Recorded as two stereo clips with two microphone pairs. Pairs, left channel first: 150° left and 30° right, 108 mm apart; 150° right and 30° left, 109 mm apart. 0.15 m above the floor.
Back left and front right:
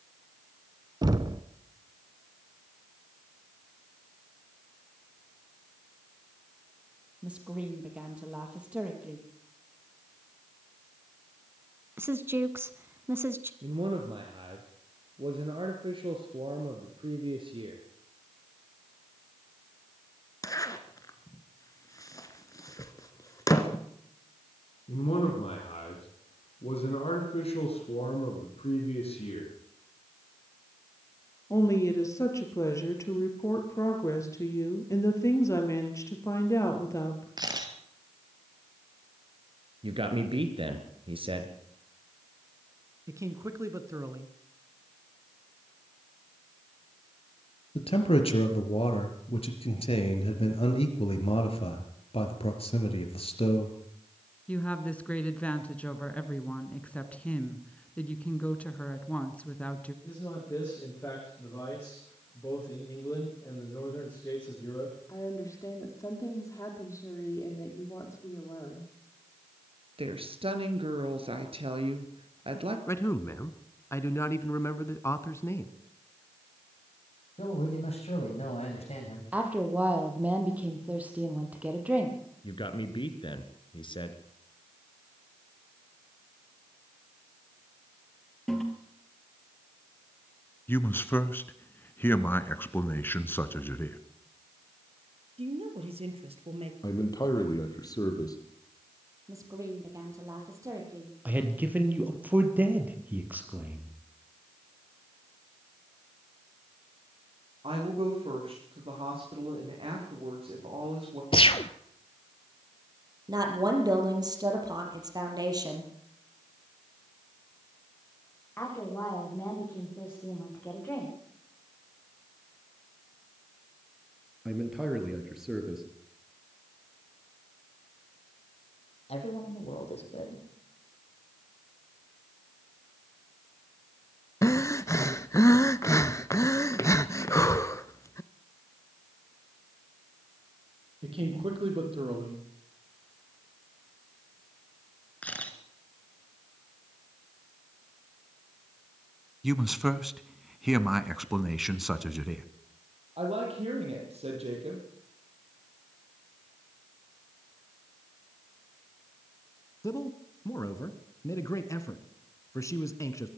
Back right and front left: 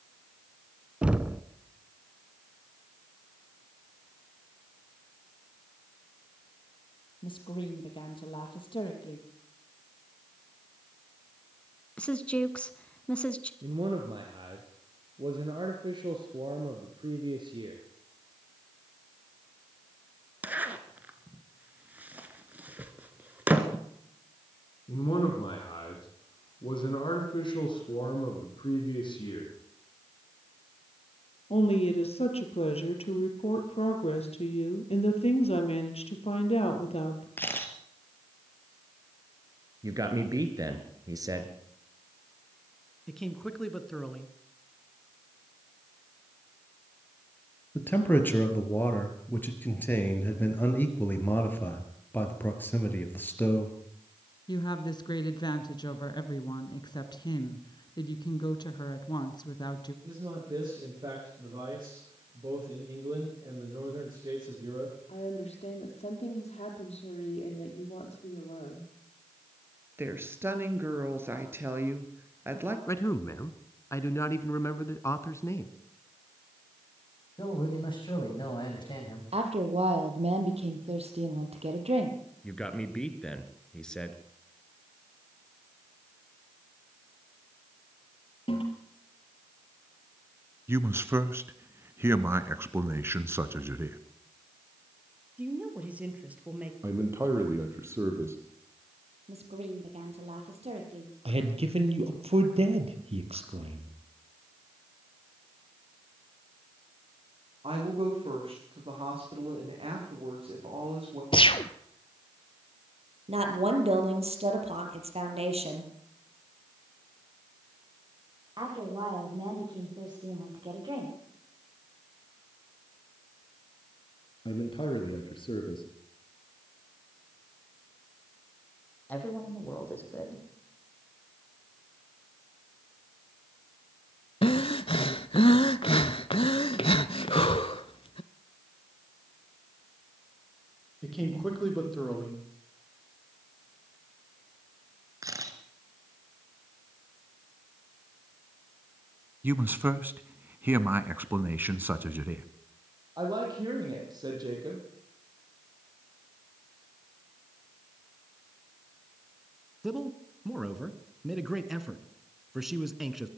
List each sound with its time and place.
1.0 s knocking: 40° right, 0.9 m
7.2 s a woman speaking: 110° right, 4.5 m
12.0 s a woman speaking: 80° right, 1.2 m
13.6 s a man speaking: 5° right, 2.5 m
20.4 s a zipper: 100° left, 1.7 m
24.9 s a man speaking: 170° left, 7.5 m
31.5 s a woman speaking: 155° right, 3.5 m
37.4 s a camera shutter: 80° right, 2.5 m
39.8 s a man speaking: 20° right, 3 m
43.1 s a man speaking: 65° right, 1.9 m
47.8 s a man speaking: 140° left, 3 m
54.5 s a woman speaking: 140° right, 1.8 m
60.0 s a man speaking: 80° left, 9.5 m
65.1 s a woman speaking: 150° right, 4.5 m
70.0 s a woman speaking: 35° right, 2.5 m
72.9 s a man speaking: straight behind, 1.4 m
77.4 s a man speaking: 165° left, 7.5 m
79.3 s a woman speaking: 45° left, 4 m
82.4 s a man speaking: 130° left, 2 m
88.5 s a toilet flushing: 125° right, 4 m
90.7 s a man speaking: 85° left, 1.4 m
95.4 s a woman speaking: 45° right, 3 m
96.8 s a man speaking: 95° left, 3.5 m
99.3 s a woman speaking: 25° left, 5 m
101.2 s a man speaking: 40° left, 3.5 m
107.6 s a woman speaking: 5° right, 9.5 m
111.3 s a gunshot: straight behind, 1.1 m
113.3 s a woman speaking: 15° left, 4.5 m
118.6 s a woman speaking: 75° left, 9.5 m
124.5 s a man speaking: 120° right, 3 m
129.1 s a woman speaking: 135° left, 6 m
134.4 s breathing: 155° right, 0.7 m
141.0 s a man speaking: 60° right, 6 m
145.2 s a camera shutter: 75° left, 2 m
149.4 s a man speaking: 50° left, 1.1 m
153.2 s a woman speaking: 20° right, 5 m
159.8 s a man speaking: 115° left, 1.5 m